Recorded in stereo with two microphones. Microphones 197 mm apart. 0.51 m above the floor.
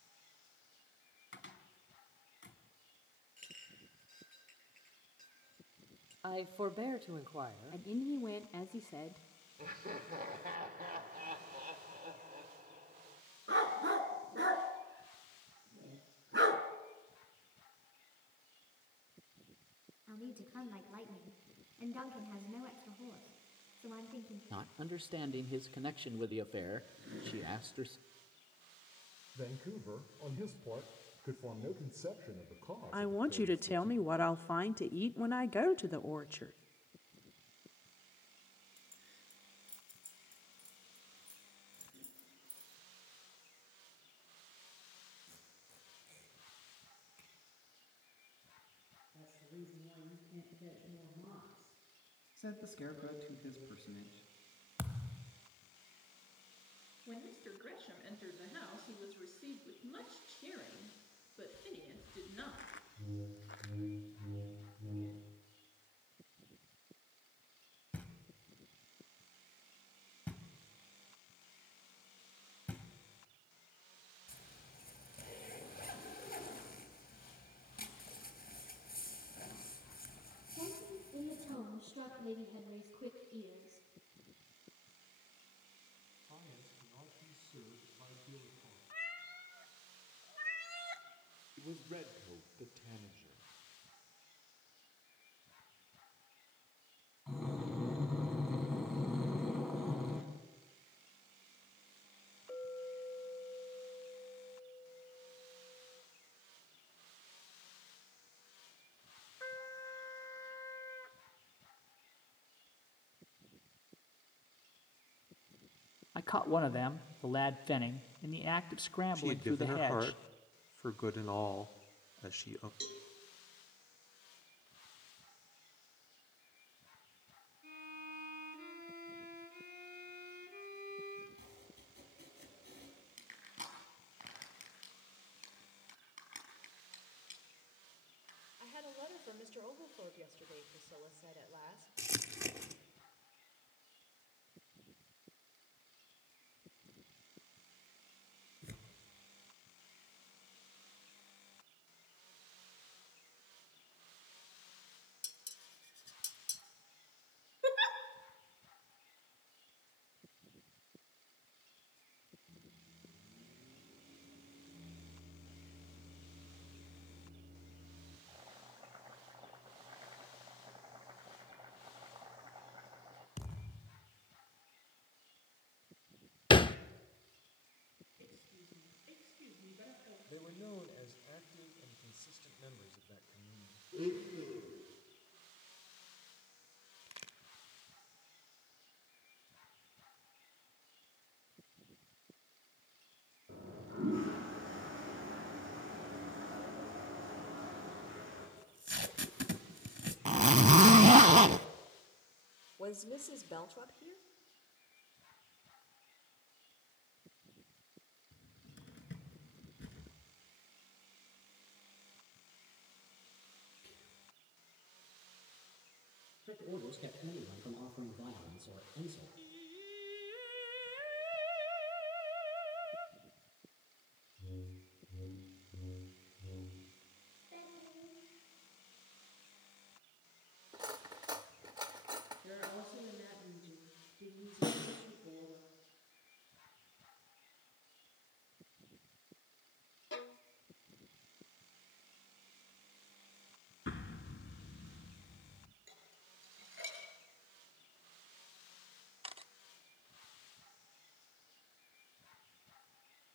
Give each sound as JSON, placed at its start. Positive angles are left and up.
{"t": 1.3, "sound": "a cupboard door", "side_deg": 75, "distance_m": 2.5}
{"t": 3.4, "sound": "a clink", "side_deg": -40, "distance_m": 7.5}
{"t": 6.2, "sound": "a man speaking", "side_deg": -25, "distance_m": 0.9}
{"t": 7.7, "sound": "a woman speaking", "side_deg": 15, "distance_m": 0.9}
{"t": 9.6, "sound": "laughter", "side_deg": -45, "distance_m": 1.6}
{"t": 13.5, "sound": "a dog barking", "side_deg": -75, "distance_m": 1.9}
{"t": 20.1, "sound": "a woman speaking", "side_deg": -10, "distance_m": 5.5}
{"t": 24.5, "sound": "a man speaking", "side_deg": -25, "distance_m": 0.9}
{"t": 27.0, "sound": "a drawer", "side_deg": -85, "distance_m": 3.5}
{"t": 29.4, "sound": "a man speaking", "side_deg": -15, "distance_m": 1.8}
{"t": 32.9, "sound": "a woman speaking", "side_deg": 10, "distance_m": 0.6}
{"t": 38.8, "sound": "keys jangling", "side_deg": -70, "distance_m": 4.5}
{"t": 45.3, "sound": "tape being pulled", "side_deg": -15, "distance_m": 9.0}
{"t": 49.1, "sound": "a woman speaking", "side_deg": -15, "distance_m": 8.0}
{"t": 52.4, "sound": "a man speaking", "side_deg": 70, "distance_m": 3.0}
{"t": 54.8, "sound": "a thud", "side_deg": -10, "distance_m": 1.0}
{"t": 57.1, "sound": "a woman speaking", "side_deg": 5, "distance_m": 7.5}
{"t": 61.5, "sound": "footsteps", "side_deg": 65, "distance_m": 2.0}
{"t": 63.0, "sound": "a whoosh", "side_deg": -85, "distance_m": 9.5}
{"t": 67.9, "sound": "knocking", "side_deg": 5, "distance_m": 2.5}
{"t": 74.3, "sound": "a zipper", "side_deg": 50, "distance_m": 3.5}
{"t": 80.6, "sound": "a woman speaking", "side_deg": -35, "distance_m": 5.5}
{"t": 86.2, "sound": "a man speaking", "side_deg": -30, "distance_m": 4.5}
{"t": 88.9, "sound": "a cat meowing", "side_deg": -50, "distance_m": 1.4}
{"t": 91.6, "sound": "a man speaking", "side_deg": -40, "distance_m": 1.5}
{"t": 97.3, "sound": "breathing", "side_deg": 0, "distance_m": 4.5}
{"t": 102.5, "sound": "a clink", "side_deg": 10, "distance_m": 1.8}
{"t": 109.4, "sound": "a trumpet", "side_deg": 15, "distance_m": 1.1}
{"t": 116.2, "sound": "a man speaking", "side_deg": 25, "distance_m": 0.7}
{"t": 119.2, "sound": "a man speaking", "side_deg": 15, "distance_m": 0.7}
{"t": 122.8, "sound": "a cowbell", "side_deg": -75, "distance_m": 2.5}
{"t": 127.6, "sound": "a violin", "side_deg": -55, "distance_m": 3.0}
{"t": 131.4, "sound": "chopping", "side_deg": -60, "distance_m": 5.0}
{"t": 133.2, "sound": "crushing", "side_deg": -40, "distance_m": 5.0}
{"t": 138.6, "sound": "a woman speaking", "side_deg": -35, "distance_m": 2.0}
{"t": 142.0, "sound": "crumpling", "side_deg": -15, "distance_m": 1.3}
{"t": 148.6, "sound": "tearing paper", "side_deg": -55, "distance_m": 2.5}
{"t": 155.2, "sound": "dishes clattering", "side_deg": 60, "distance_m": 1.5}
{"t": 157.6, "sound": "a giggle", "side_deg": -70, "distance_m": 1.5}
{"t": 162.5, "sound": "a microwave", "side_deg": -45, "distance_m": 4.0}
{"t": 168.3, "sound": "boiling", "side_deg": -25, "distance_m": 3.0}
{"t": 173.4, "sound": "a thud", "side_deg": 35, "distance_m": 6.5}
{"t": 176.5, "sound": "a thud", "side_deg": 25, "distance_m": 0.5}
{"t": 178.2, "sound": "a woman speaking", "side_deg": -75, "distance_m": 8.5}
{"t": 180.3, "sound": "a man speaking", "side_deg": 25, "distance_m": 2.5}
{"t": 183.9, "sound": "a blender", "side_deg": -30, "distance_m": 7.5}
{"t": 187.1, "sound": "a crack", "side_deg": -30, "distance_m": 1.1}
{"t": 193.5, "sound": "a toilet flushing", "side_deg": -85, "distance_m": 6.0}
{"t": 198.6, "sound": "tape being pulled", "side_deg": -75, "distance_m": 1.4}
{"t": 200.2, "sound": "a zipper", "side_deg": -35, "distance_m": 0.5}
{"t": 202.8, "sound": "a woman speaking", "side_deg": 25, "distance_m": 1.5}
{"t": 208.3, "sound": "a cupboard door", "side_deg": 75, "distance_m": 2.5}
{"t": 213.8, "sound": "whispering", "side_deg": 55, "distance_m": 1.4}
{"t": 216.5, "sound": "a man speaking", "side_deg": -25, "distance_m": 6.0}
{"t": 219.4, "sound": "singing", "side_deg": -20, "distance_m": 0.9}
{"t": 224.4, "sound": "a whoosh", "side_deg": 45, "distance_m": 2.0}
{"t": 227.5, "sound": "a child speaking", "side_deg": -60, "distance_m": 7.0}
{"t": 230.7, "sound": "cutlery clinking", "side_deg": -20, "distance_m": 0.7}
{"t": 232.4, "sound": "a woman speaking", "side_deg": -80, "distance_m": 8.5}
{"t": 234.6, "sound": "a snare drum", "side_deg": 20, "distance_m": 2.5}
{"t": 240.1, "sound": "a violin", "side_deg": 70, "distance_m": 0.5}
{"t": 243.9, "sound": "an explosion", "side_deg": 80, "distance_m": 1.1}
{"t": 245.9, "sound": "dishes clattering", "side_deg": -85, "distance_m": 7.0}
{"t": 249.2, "sound": "a camera shutter", "side_deg": -30, "distance_m": 0.6}